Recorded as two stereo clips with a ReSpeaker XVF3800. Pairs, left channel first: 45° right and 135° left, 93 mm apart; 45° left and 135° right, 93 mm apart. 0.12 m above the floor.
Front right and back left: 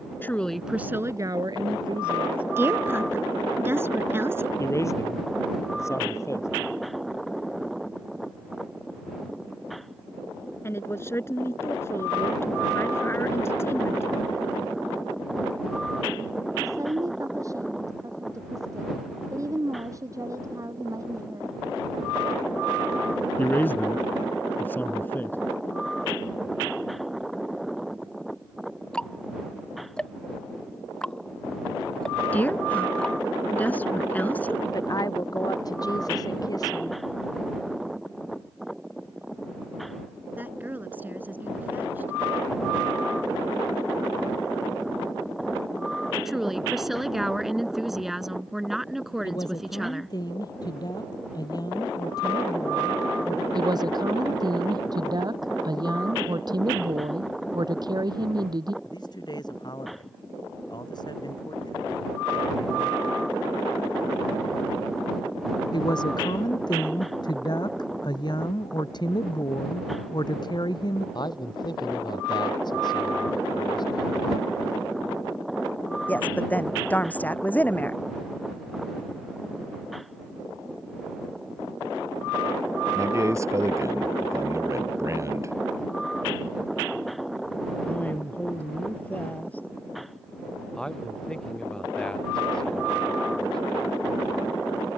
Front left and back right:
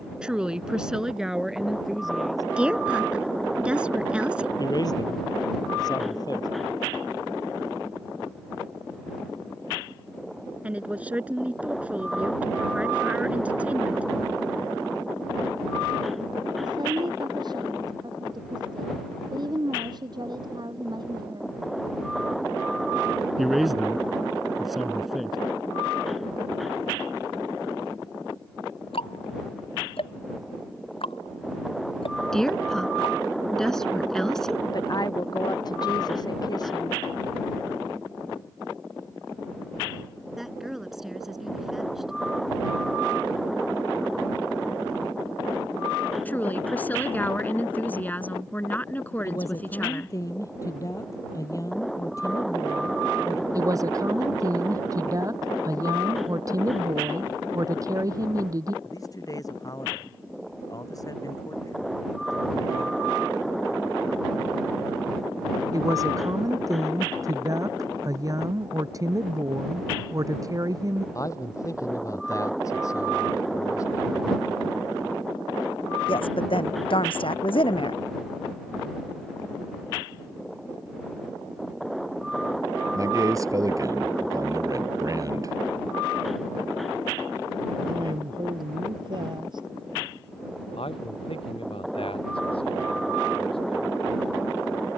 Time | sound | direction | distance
0.2 | a woman speaking | 70° right | ?
2.6 | a woman speaking | 160° left | ?
4.6 | a man speaking | 10° left | ?
10.6 | a woman speaking | 75° right | ?
16.6 | a woman speaking | 170° right | ?
23.4 | a man speaking | 50° right | ?
28.9 | ticking | 35° left | ?
32.3 | a woman speaking | 30° right | ?
34.7 | a woman speaking | 5° left | ?
40.4 | a woman speaking | 145° left | ?
46.2 | a woman speaking | 55° left | ?
49.2 | a woman speaking | 5° right | ?
53.5 | a woman speaking | 175° left | ?
58.9 | a man speaking | 5° right | ?
65.7 | a woman speaking | 85° right | ?
71.2 | a man speaking | 5° right | ?
76.1 | a woman speaking | 25° left | ?
83.0 | a man speaking | 175° right | ?
87.8 | a man speaking | 115° right | ?
90.8 | a man speaking | 35° left | ?